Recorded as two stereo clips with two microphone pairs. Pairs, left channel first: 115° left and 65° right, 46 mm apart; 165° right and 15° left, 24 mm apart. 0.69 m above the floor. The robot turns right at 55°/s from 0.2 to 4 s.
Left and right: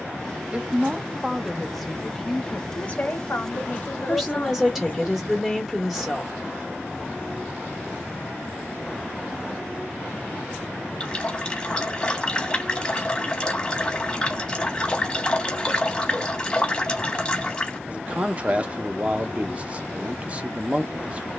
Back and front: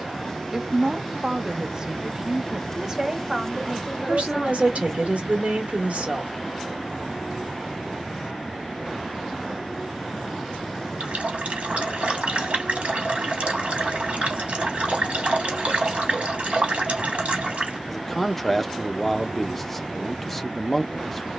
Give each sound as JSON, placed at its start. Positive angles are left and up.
{"t": 0.5, "sound": "a woman speaking", "azimuth_deg": -45, "distance_m": 0.6}
{"t": 2.7, "sound": "a woman speaking", "azimuth_deg": 60, "distance_m": 1.0}
{"t": 4.1, "sound": "a woman speaking", "azimuth_deg": 15, "distance_m": 1.2}
{"t": 11.0, "sound": "a running tap", "azimuth_deg": 40, "distance_m": 1.2}
{"t": 17.9, "sound": "a man speaking", "azimuth_deg": -95, "distance_m": 0.5}